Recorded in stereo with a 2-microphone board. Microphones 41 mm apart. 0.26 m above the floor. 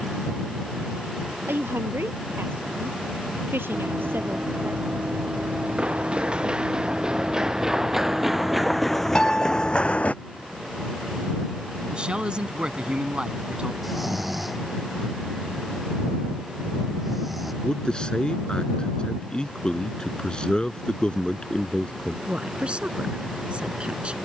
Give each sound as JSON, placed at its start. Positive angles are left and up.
{"t": 1.5, "sound": "a woman speaking", "side_deg": -60}
{"t": 3.7, "sound": "running footsteps", "side_deg": -35}
{"t": 9.2, "sound": "a piano", "side_deg": 25}
{"t": 11.9, "sound": "a man speaking", "side_deg": -20}
{"t": 13.8, "sound": "snoring", "side_deg": 0}
{"t": 17.6, "sound": "a man speaking", "side_deg": 20}
{"t": 22.3, "sound": "a woman speaking", "side_deg": -25}